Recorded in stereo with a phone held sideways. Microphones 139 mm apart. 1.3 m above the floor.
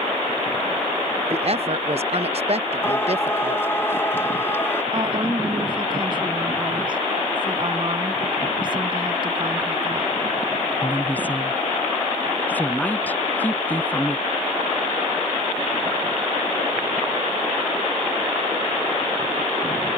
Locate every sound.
1.3 s a woman speaking: 50° right (ahead or behind)
2.8 s singing: 20° left (ahead or behind)
4.9 s a woman speaking: 35° right (ahead or behind)
10.8 s a woman speaking: 15° left (ahead or behind)